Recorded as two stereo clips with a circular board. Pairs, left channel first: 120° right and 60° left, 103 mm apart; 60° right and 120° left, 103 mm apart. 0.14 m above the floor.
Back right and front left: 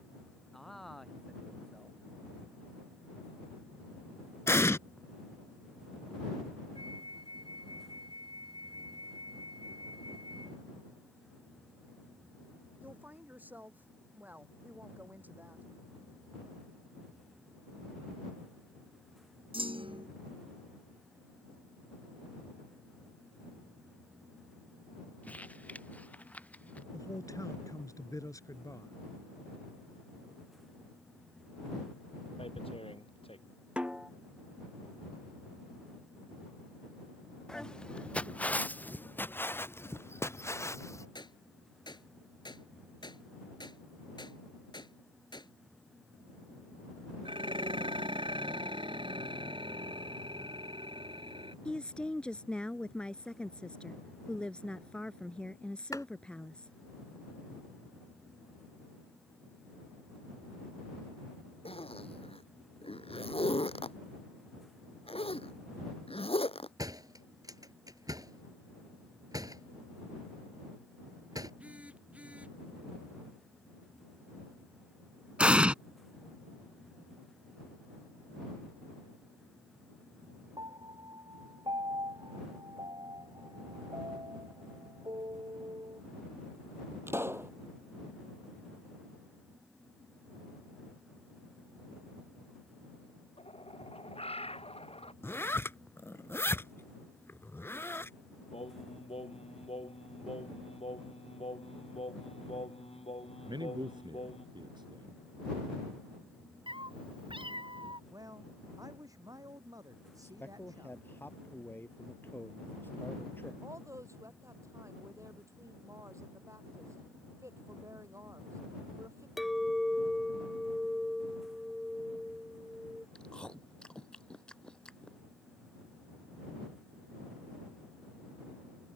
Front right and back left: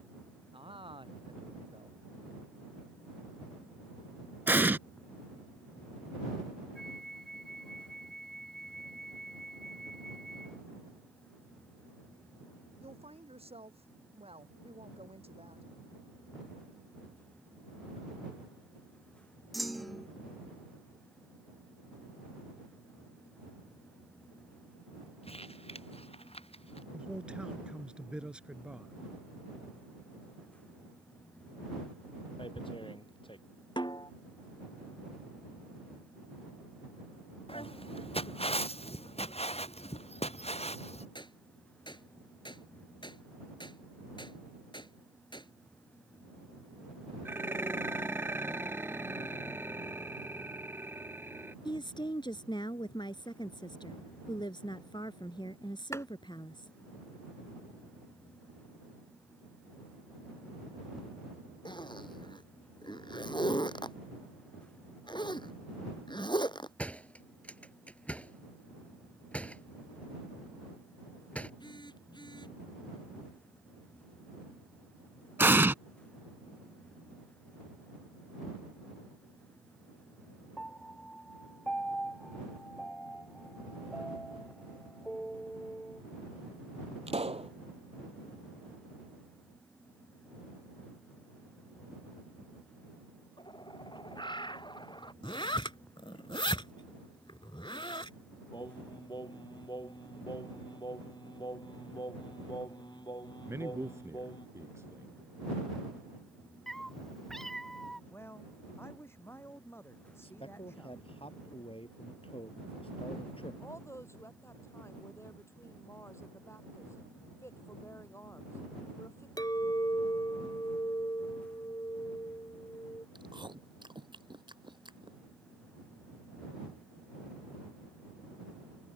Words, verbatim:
Ah, he said to himself. You'll find yourself, well, we won't go into that. The whole town comes to bid us goodbye. Paper-tearing, take. He is staying just now with my second sister, who lives not far from here in a silver palace. Many wolf near, he exclaimed. Well, I wish my old mother could see Speckle that shot. Had hopped away from the cove to start a trip. All those who at that time were there between Mars and the Baptist, fit for bearing arms, were a fit.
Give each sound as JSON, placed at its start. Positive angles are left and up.
{"t": 0.5, "sound": "a man speaking", "azimuth_deg": 155}
{"t": 4.5, "sound": "an explosion", "azimuth_deg": -175}
{"t": 6.8, "sound": "a flute", "azimuth_deg": -145}
{"t": 12.8, "sound": "a woman speaking", "azimuth_deg": 135}
{"t": 19.5, "sound": "a clunk", "azimuth_deg": 30}
{"t": 25.2, "sound": "crumpling", "azimuth_deg": -45}
{"t": 26.9, "sound": "a man speaking", "azimuth_deg": -165}
{"t": 32.4, "sound": "tearing paper", "azimuth_deg": -95}
{"t": 33.8, "sound": "a snare drum", "azimuth_deg": -20}
{"t": 37.5, "sound": "footsteps", "azimuth_deg": -35}
{"t": 41.1, "sound": "a gunshot", "azimuth_deg": -90}
{"t": 47.2, "sound": "dishes clattering", "azimuth_deg": 55}
{"t": 51.6, "sound": "a woman speaking", "azimuth_deg": -40}
{"t": 55.9, "sound": "chopping", "azimuth_deg": -100}
{"t": 61.6, "sound": "a zipper", "azimuth_deg": -100}
{"t": 66.8, "sound": "a door slam", "azimuth_deg": 15}
{"t": 71.6, "sound": "a phone buzzing", "azimuth_deg": -15}
{"t": 75.4, "sound": "an explosion", "azimuth_deg": 115}
{"t": 80.6, "sound": "a piano", "azimuth_deg": 20}
{"t": 87.1, "sound": "a pop", "azimuth_deg": 125}
{"t": 93.4, "sound": "a bird", "azimuth_deg": -105}
{"t": 95.2, "sound": "a zipper", "azimuth_deg": -60}
{"t": 98.5, "sound": "singing", "azimuth_deg": -105}
{"t": 103.5, "sound": "a man speaking", "azimuth_deg": 65}
{"t": 106.7, "sound": "a cat meowing", "azimuth_deg": 25}
{"t": 108.1, "sound": "a man speaking", "azimuth_deg": 5}
{"t": 110.2, "sound": "a man speaking", "azimuth_deg": -55}
{"t": 113.6, "sound": "a woman speaking", "azimuth_deg": 0}
{"t": 119.4, "sound": "a clink", "azimuth_deg": -30}
{"t": 123.2, "sound": "chewing", "azimuth_deg": 160}